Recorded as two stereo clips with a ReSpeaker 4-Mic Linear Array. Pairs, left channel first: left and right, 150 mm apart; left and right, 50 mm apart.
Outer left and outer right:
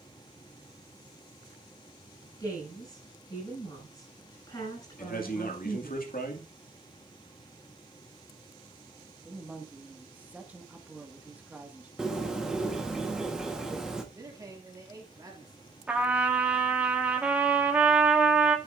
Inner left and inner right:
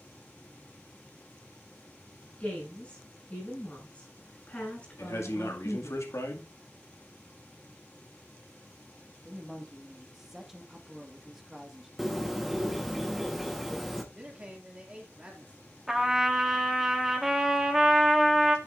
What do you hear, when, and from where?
2.4 s a woman speaking: 25° left (ahead or behind), 6.5 m
5.0 s a man speaking: 75° left (ahead or behind), 2 m
9.2 s a woman speaking: 10° right (ahead or behind), 1.7 m
12.0 s a bird: 5° right (ahead or behind), 1.2 m
14.1 s a man speaking: 25° right (ahead or behind), 2.5 m
15.9 s a trumpet: 10° right (ahead or behind), 1.5 m